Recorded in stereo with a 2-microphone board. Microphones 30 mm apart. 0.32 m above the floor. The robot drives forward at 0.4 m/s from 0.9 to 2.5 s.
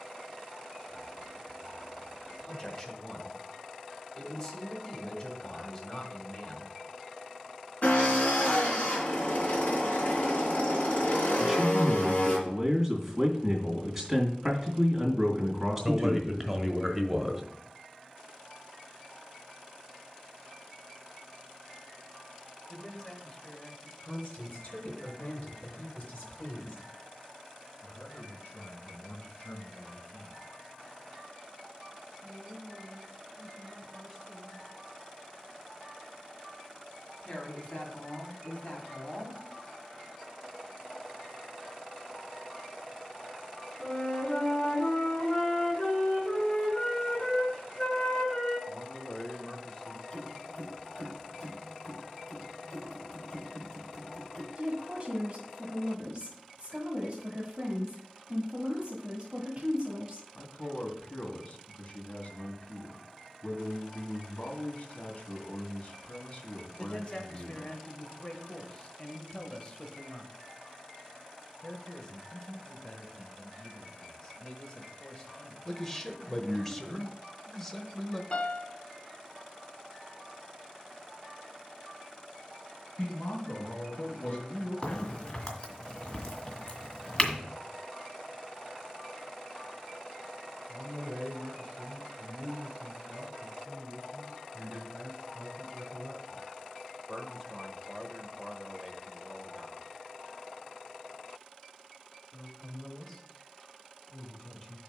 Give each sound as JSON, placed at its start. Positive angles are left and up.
{"t": 2.5, "sound": "a man speaking", "side_deg": 25, "distance_m": 2.0}
{"t": 7.8, "sound": "a drill", "side_deg": 60, "distance_m": 4.0}
{"t": 11.4, "sound": "a man speaking", "side_deg": -10, "distance_m": 3.0}
{"t": 15.8, "sound": "a man speaking", "side_deg": -10, "distance_m": 1.2}
{"t": 22.7, "sound": "a man speaking", "side_deg": 15, "distance_m": 1.2}
{"t": 24.0, "sound": "a woman speaking", "side_deg": 65, "distance_m": 4.5}
{"t": 27.8, "sound": "a man speaking", "side_deg": 70, "distance_m": 3.0}
{"t": 32.2, "sound": "a woman speaking", "side_deg": 15, "distance_m": 3.0}
{"t": 37.2, "sound": "a woman speaking", "side_deg": 40, "distance_m": 2.0}
{"t": 43.8, "sound": "a flute", "side_deg": 30, "distance_m": 4.0}
{"t": 48.7, "sound": "a man speaking", "side_deg": 20, "distance_m": 0.9}
{"t": 50.1, "sound": "keys jangling", "side_deg": 45, "distance_m": 4.0}
{"t": 54.6, "sound": "a woman speaking", "side_deg": -30, "distance_m": 2.0}
{"t": 60.4, "sound": "a man speaking", "side_deg": 50, "distance_m": 2.0}
{"t": 66.8, "sound": "a man speaking", "side_deg": 35, "distance_m": 1.3}
{"t": 71.6, "sound": "a man speaking", "side_deg": 25, "distance_m": 1.2}
{"t": 75.7, "sound": "a man speaking", "side_deg": 15, "distance_m": 0.9}
{"t": 78.3, "sound": "a piano", "side_deg": 40, "distance_m": 0.7}
{"t": 83.0, "sound": "a man speaking", "side_deg": 60, "distance_m": 2.0}
{"t": 84.8, "sound": "a crack", "side_deg": 40, "distance_m": 1.8}
{"t": 90.7, "sound": "a man speaking", "side_deg": -40, "distance_m": 1.9}
{"t": 97.1, "sound": "a man speaking", "side_deg": 0, "distance_m": 1.0}
{"t": 102.3, "sound": "a woman speaking", "side_deg": 15, "distance_m": 1.4}